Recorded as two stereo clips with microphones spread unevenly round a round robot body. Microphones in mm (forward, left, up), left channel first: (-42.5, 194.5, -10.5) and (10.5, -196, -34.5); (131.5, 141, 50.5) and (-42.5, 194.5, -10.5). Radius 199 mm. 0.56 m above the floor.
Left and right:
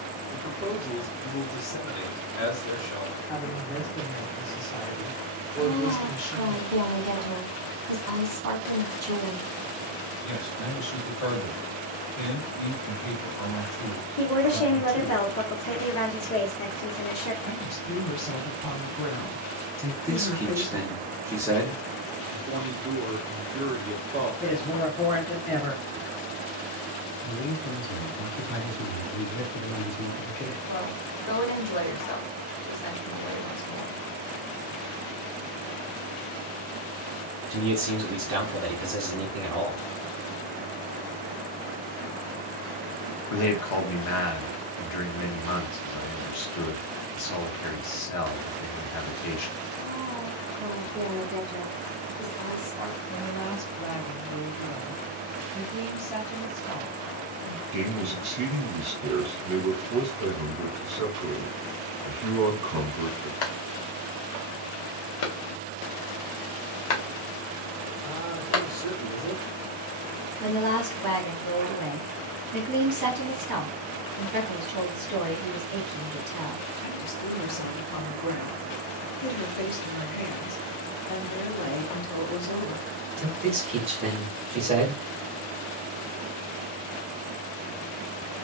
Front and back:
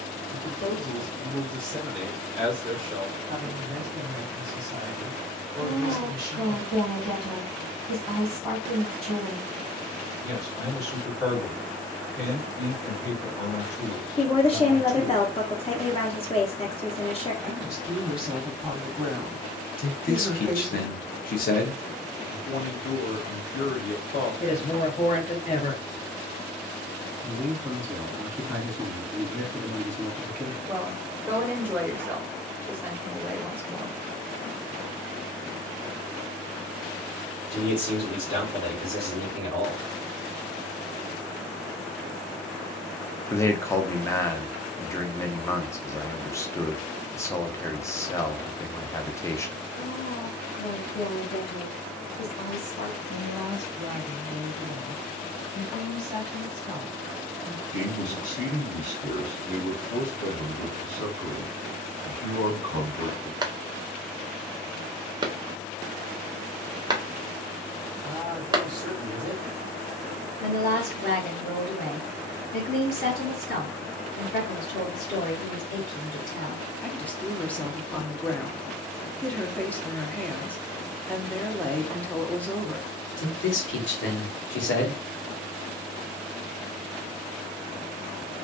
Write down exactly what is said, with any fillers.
The proposals you will disseminate as they're shown. Having lived in American society or used the machine. Oh, yeah, yeah, John. His eyes sparkling with joy. Yes, I am a supercargo. Pen, ink, and paper are my tools. He wore the chamois leather belt buckled tightly around his waist next to his inner shirt. Alice threw herself upon the ground. Take this peach, then, she said. Twenty-four and purity of thought. It is more abhorrent than ever. The main frontier occupied his mind and drifted about his multiplication. Well, go and enjoy yourself. She sent him away once more. To me, it seems at least doubtful that he possesses anything at all. For they had called me mad, and during many months, as I understood, a solitary cell had been my habitation. Oh, oh, yeah, yeah, his eyes sparkling. The last dragon named Blood, the queen sat in its stall. The king was exceedingly scarce, and they were forced by hunger to separate. The Huron converted. Ah, uh, pretty certain, is it? When the last wagon rolled away, McLean sat in his stump, and Freckles told the story he was aching to tell. Agnes threw herself upon the ground, hid her face in her hands, and there lay until it was over. Take this peach, then, she said.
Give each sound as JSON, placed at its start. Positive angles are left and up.
{"t": 0.3, "sound": "a man speaking", "azimuth_deg": -80, "distance_m": 0.8}
{"t": 3.3, "sound": "a woman speaking", "azimuth_deg": 180, "distance_m": 0.9}
{"t": 5.6, "sound": "a woman speaking", "azimuth_deg": -115, "distance_m": 1.0}
{"t": 10.2, "sound": "a man speaking", "azimuth_deg": 70, "distance_m": 1.3}
{"t": 14.2, "sound": "a woman speaking", "azimuth_deg": 55, "distance_m": 0.9}
{"t": 17.4, "sound": "a woman speaking", "azimuth_deg": 95, "distance_m": 1.7}
{"t": 19.8, "sound": "a man speaking", "azimuth_deg": -10, "distance_m": 0.7}
{"t": 22.3, "sound": "a man speaking", "azimuth_deg": -35, "distance_m": 0.7}
{"t": 24.4, "sound": "a man speaking", "azimuth_deg": 30, "distance_m": 0.7}
{"t": 27.2, "sound": "a man speaking", "azimuth_deg": 95, "distance_m": 1.8}
{"t": 30.7, "sound": "a woman speaking", "azimuth_deg": 100, "distance_m": 1.4}
{"t": 37.5, "sound": "a man speaking", "azimuth_deg": -90, "distance_m": 1.0}
{"t": 43.3, "sound": "a man speaking", "azimuth_deg": 75, "distance_m": 0.8}
{"t": 49.8, "sound": "a woman speaking", "azimuth_deg": -15, "distance_m": 0.9}
{"t": 53.1, "sound": "a woman speaking", "azimuth_deg": -155, "distance_m": 1.3}
{"t": 57.7, "sound": "a man speaking", "azimuth_deg": -85, "distance_m": 1.5}
{"t": 63.4, "sound": "a clap", "azimuth_deg": 115, "distance_m": 0.6}
{"t": 68.0, "sound": "a man speaking", "azimuth_deg": 175, "distance_m": 1.3}
{"t": 70.4, "sound": "a woman speaking", "azimuth_deg": -80, "distance_m": 1.6}
{"t": 76.8, "sound": "a woman speaking", "azimuth_deg": 85, "distance_m": 1.0}
{"t": 83.2, "sound": "a man speaking", "azimuth_deg": -15, "distance_m": 1.1}